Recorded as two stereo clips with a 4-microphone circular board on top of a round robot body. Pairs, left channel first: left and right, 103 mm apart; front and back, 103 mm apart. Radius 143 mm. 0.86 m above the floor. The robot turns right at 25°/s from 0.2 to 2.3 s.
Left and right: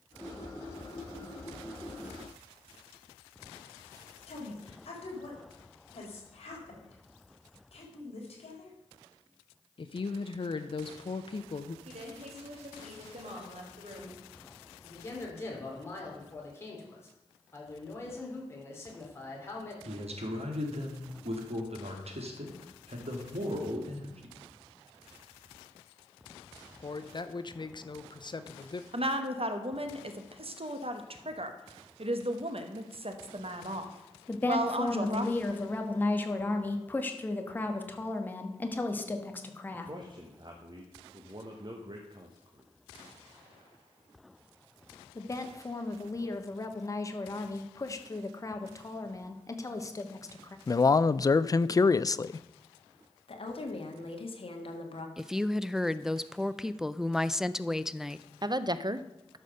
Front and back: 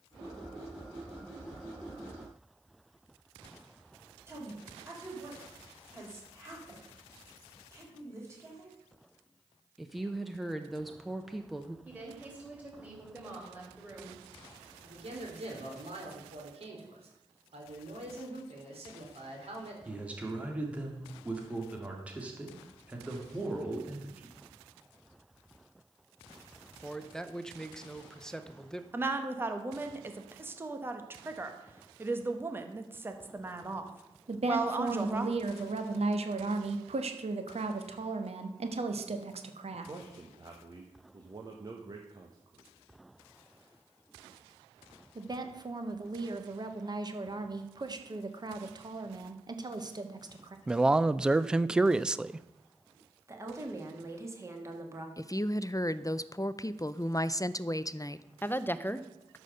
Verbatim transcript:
Tell me, after what has happened, can't we live together? If you had heard those poor people who... He then hastily took leave of them all and left the room. It began their din about a mile before they came to us. By their noise and whooping, they signified how many... He has derided them with both an artistic and a moral energy. Or that which makes no perceptible difference. A man without a woman is a pistol without a trigger. It is the woman that sets the man off. The bent form of the leader of the rebel Nyjord army pushed through the crowd of taller men until he stood next to Kraft. The question, happily, was one of no great consequence. The bent form of the leader of the rebel Nyjord army pushed through the crowd of taller men until he stood next to Kraft. Milan observed him curiously. The elder man laid his hand on the broad. If you had heard those poor people whom I sent away tonight. Eva Decker.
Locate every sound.
4.3 s a woman speaking: 115° left, 4 m
9.8 s a woman speaking: 90° left, 0.7 m
11.8 s a woman speaking: 105° right, 4 m
14.8 s a man speaking: 155° left, 3 m
19.9 s a man speaking: 105° right, 2 m
26.8 s a man speaking: 80° left, 0.9 m
28.9 s a woman speaking: 110° right, 1.1 m
34.3 s a woman speaking: 165° left, 1.2 m
39.7 s a man speaking: 130° right, 1.1 m
45.1 s a woman speaking: 140° left, 1.3 m
50.7 s a man speaking: 105° left, 0.5 m
53.3 s a woman speaking: 115° left, 1.9 m
55.2 s a woman speaking: 10° right, 0.5 m
58.4 s a woman speaking: 65° right, 0.6 m